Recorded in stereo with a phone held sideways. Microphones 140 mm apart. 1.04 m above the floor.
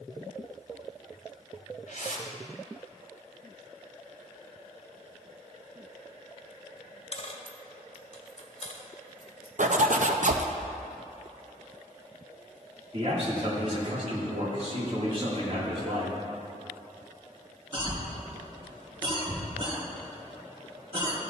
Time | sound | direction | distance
1.9 | a whoosh | 65° left (ahead or behind) | 1.7 m
7.1 | a dropped coin | 50° left (ahead or behind) | 1.1 m
9.6 | a zipper | 65° right (ahead or behind) | 0.5 m
12.9 | a man speaking | 45° right (ahead or behind) | 3 m
17.7 | a cough | 35° right (ahead or behind) | 1.8 m